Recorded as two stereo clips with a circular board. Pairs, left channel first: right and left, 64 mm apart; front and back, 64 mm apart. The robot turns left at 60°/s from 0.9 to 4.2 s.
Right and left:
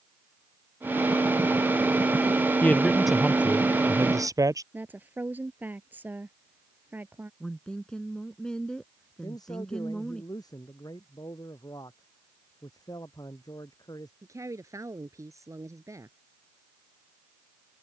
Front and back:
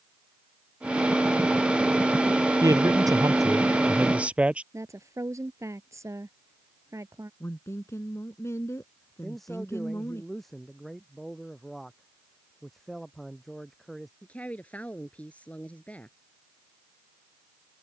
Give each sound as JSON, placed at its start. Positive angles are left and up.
{"t": 2.6, "sound": "a man speaking", "azimuth_deg": -155}
{"t": 4.7, "sound": "a woman speaking", "azimuth_deg": 150}
{"t": 7.4, "sound": "a woman speaking", "azimuth_deg": -15}
{"t": 9.2, "sound": "a man speaking", "azimuth_deg": -85}
{"t": 14.2, "sound": "a woman speaking", "azimuth_deg": 65}